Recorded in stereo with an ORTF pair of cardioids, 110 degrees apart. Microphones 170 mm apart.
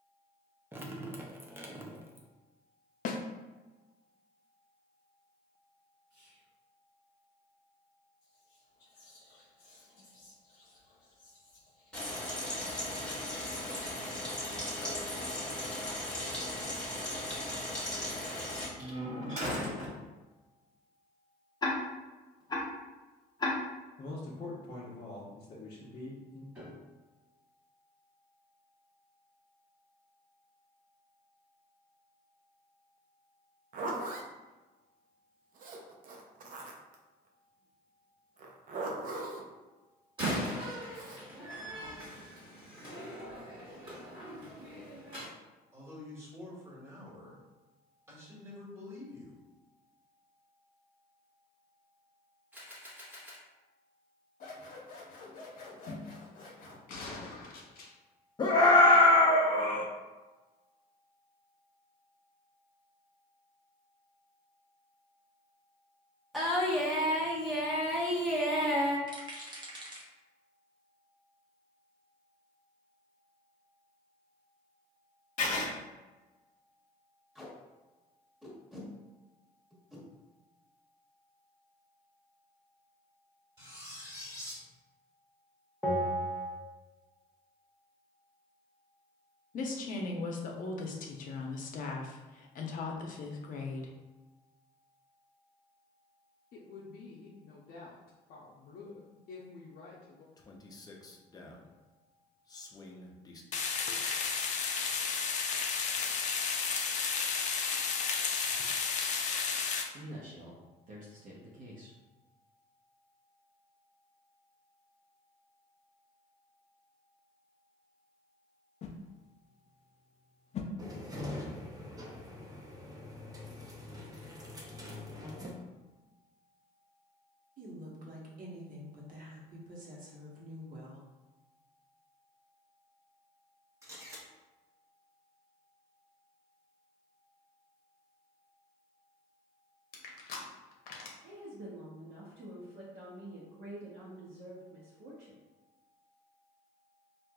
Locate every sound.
0.7 s dripping: 15° right, 0.5 m
3.0 s a snare drum: 50° left, 0.5 m
6.1 s whispering: 25° right, 1.9 m
8.2 s whispering: 50° left, 1.0 m
11.9 s frying: 5° left, 1.2 m
18.8 s a door slam: 45° right, 1.5 m
21.6 s ticking: 25° left, 1.0 m
24.0 s a man speaking: 35° left, 0.8 m
26.6 s a piano: 10° right, 1.8 m
33.7 s a zipper: 55° right, 0.6 m
40.2 s a door slam: 25° right, 1.8 m
45.7 s a man speaking: 15° right, 1.7 m
52.5 s a camera shutter: 10° right, 1.3 m
54.4 s scissors: 55° left, 1.1 m
56.9 s a gunshot: 65° left, 1.1 m
58.4 s a scream: 30° left, 0.8 m
66.3 s singing: straight ahead, 0.9 m
69.1 s a rattle: 30° right, 0.8 m
75.4 s writing: 45° left, 1.1 m
77.3 s tape being pulled: 5° right, 1.6 m
83.6 s cutlery clinking: 20° right, 1.9 m
85.8 s a bell: straight ahead, 1.0 m
89.5 s a woman speaking: 55° left, 0.8 m
96.5 s a woman speaking: 60° left, 0.6 m
100.4 s a man speaking: 25° left, 0.7 m
103.5 s frying: 45° left, 0.5 m
109.9 s a man speaking: 55° right, 0.8 m
118.8 s a whoosh: 40° left, 0.5 m
120.8 s a cupboard door: 20° right, 0.7 m
127.6 s a woman speaking: 55° right, 1.1 m
133.8 s a camera shutter: 15° right, 1.0 m
139.9 s crushing: 70° left, 0.8 m
141.2 s a woman speaking: 60° right, 1.0 m